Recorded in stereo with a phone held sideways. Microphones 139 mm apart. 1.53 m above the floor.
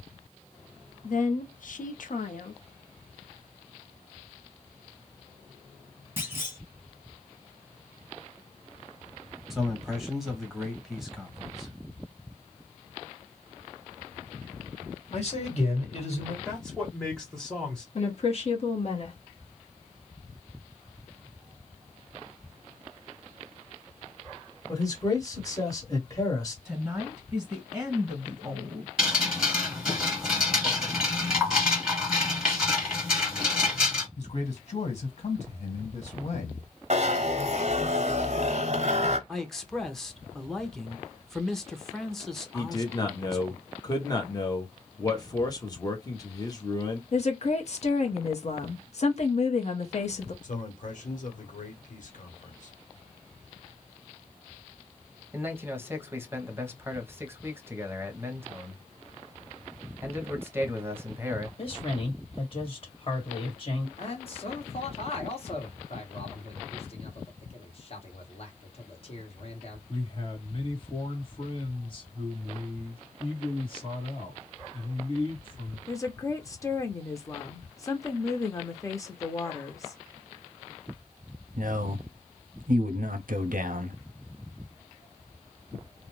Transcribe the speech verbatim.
Then she triumphed. Some impressions of the Great Peace Conference. I say again, it is that's what makes the songs an appreciable meta. But his great success at Paris tonight is the end of the old. His greatest joys have come to him in this way. I expressed a liking for Mister Francis Osborne. He did not know, could not know, what force was working to his ruin. There's a great stirring in Islam, something moving on the face of the... Some impressions of the Great Peace Conference. In nineteen oh six, we spent the best part of six weeks together at Mentone. And Edward stayed with us in Paris. Miss Rennie had judged hardly of Jane. And so thought I also, cried Robin Hood, boosting up above the thicket and shouting with laughter till the tears ran down. We had many foreign friends whom we eagerly sought out. And we leaped from... There's a great stirring in Islam, something moving on the face of the waters. No, he would not go down.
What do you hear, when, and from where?
1.0 s a woman speaking: 70° left (ahead or behind), 0.6 m
6.2 s a clunk: 15° right (ahead or behind), 1.1 m
9.5 s a man speaking: centre (ahead or behind), 1.4 m
15.1 s a man speaking: 50° left (ahead or behind), 1.6 m
16.4 s a man speaking: 5° left (ahead or behind), 1.2 m
17.9 s a woman speaking: 50° left (ahead or behind), 0.9 m
24.7 s a man speaking: 25° left (ahead or behind), 1.4 m
26.6 s a woman speaking: 5° right (ahead or behind), 1.5 m
29.0 s dripping: 5° right (ahead or behind), 1.6 m
34.2 s a man speaking: 55° left (ahead or behind), 1.3 m
36.9 s a zipper: 55° right (ahead or behind), 0.6 m
39.3 s a man speaking: 5° left (ahead or behind), 0.7 m
42.5 s a man speaking: 30° left (ahead or behind), 1.0 m
47.1 s a woman speaking: 50° left (ahead or behind), 0.7 m
50.4 s a man speaking: 65° left (ahead or behind), 1.0 m
55.3 s a man speaking: 15° right (ahead or behind), 0.9 m
61.6 s a woman speaking: 40° left (ahead or behind), 1.6 m
64.0 s a man speaking: 45° left (ahead or behind), 1.3 m
69.9 s a man speaking: 40° left (ahead or behind), 1.6 m
75.9 s a woman speaking: 20° left (ahead or behind), 0.5 m
81.6 s a man speaking: 75° right (ahead or behind), 0.5 m